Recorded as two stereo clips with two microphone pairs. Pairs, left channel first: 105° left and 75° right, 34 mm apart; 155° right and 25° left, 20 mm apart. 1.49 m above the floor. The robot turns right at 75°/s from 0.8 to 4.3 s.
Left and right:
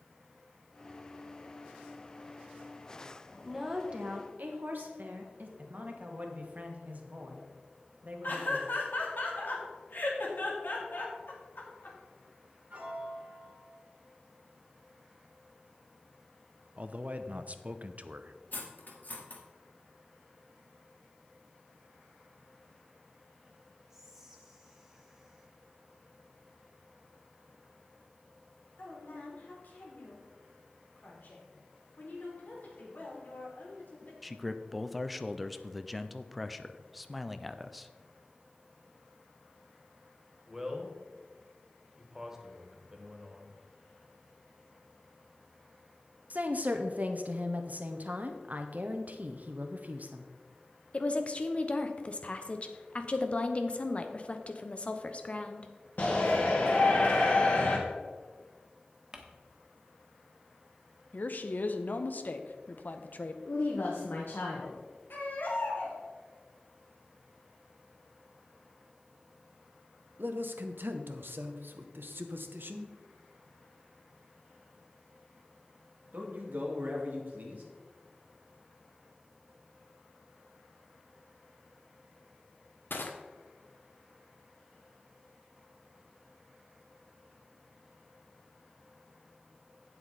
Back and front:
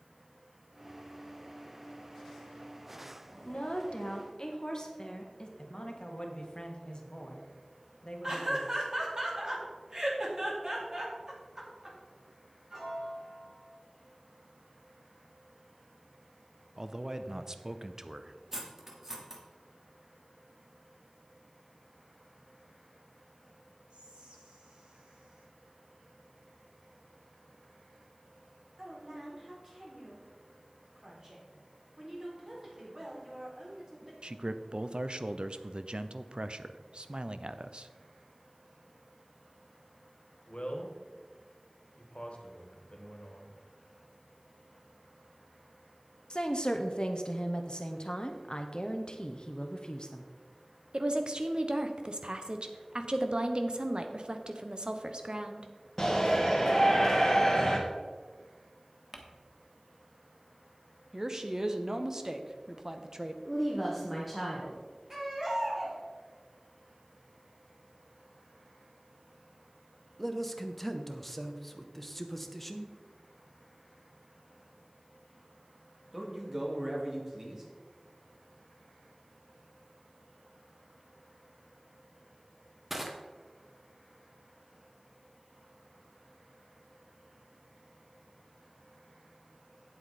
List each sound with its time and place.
3.4 s a woman speaking: 165° right, 1.6 m; by 5.5 s 100° right, 1.6 m
5.6 s a man speaking: 115° right, 1.5 m
8.2 s laughter: 80° left, 2.5 m
12.7 s a piano: 35° right, 3.5 m
16.8 s a man speaking: 40° right, 0.6 m
18.5 s cutlery clinking: 90° left, 1.4 m
23.9 s whispering: straight ahead, 1.7 m
28.8 s a woman speaking: 80° left, 3.5 m
34.2 s a man speaking: 10° left, 0.5 m
40.5 s a man speaking: 150° right, 1.5 m
46.3 s a woman speaking: 115° right, 0.7 m
50.9 s a woman speaking: 50° left, 0.9 m
56.0 s a shout: 125° left, 1.2 m
59.1 s crumpling: 50° right, 1.0 m
61.1 s a woman speaking: 80° left, 0.7 m
63.5 s a woman speaking: 110° left, 1.2 m
65.1 s a baby crying: 90° left, 3 m
70.2 s a man speaking: 75° right, 0.9 m
76.1 s a man speaking: 45° right, 2 m
82.9 s crushing: 100° left, 0.9 m